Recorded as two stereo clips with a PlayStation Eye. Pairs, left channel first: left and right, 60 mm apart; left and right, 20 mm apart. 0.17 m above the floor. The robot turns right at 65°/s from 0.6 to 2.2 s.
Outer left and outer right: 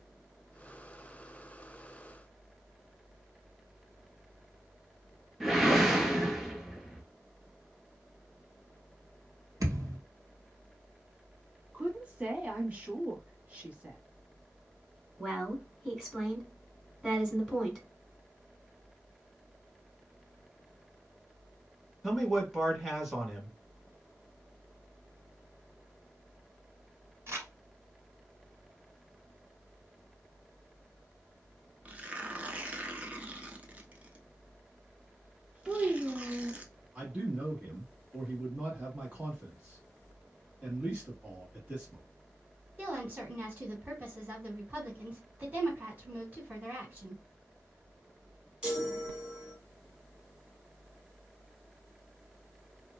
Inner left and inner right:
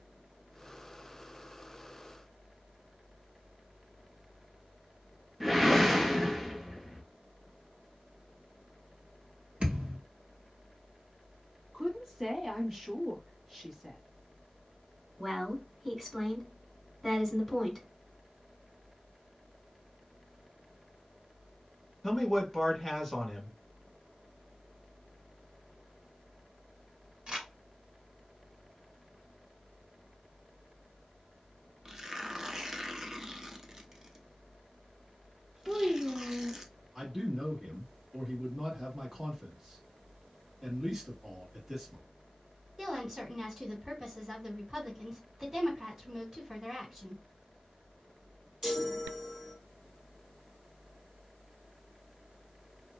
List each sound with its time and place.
5.4 s a whoosh: 5° right (ahead or behind), 0.6 m
9.6 s a thud: 70° right (ahead or behind), 1.2 m
11.7 s a woman speaking: 20° right (ahead or behind), 1.0 m
15.2 s a woman speaking: 5° right (ahead or behind), 1.4 m
22.0 s a man speaking: 5° right (ahead or behind), 1.3 m
27.3 s crumpling: 45° right (ahead or behind), 1.2 m
31.9 s tearing paper: 25° right (ahead or behind), 0.5 m
35.6 s a child speaking: 15° right (ahead or behind), 1.0 m
37.0 s a man speaking: 20° right (ahead or behind), 1.0 m
42.8 s a woman speaking: 25° right (ahead or behind), 1.8 m
48.6 s a chime: 15° right (ahead or behind), 1.2 m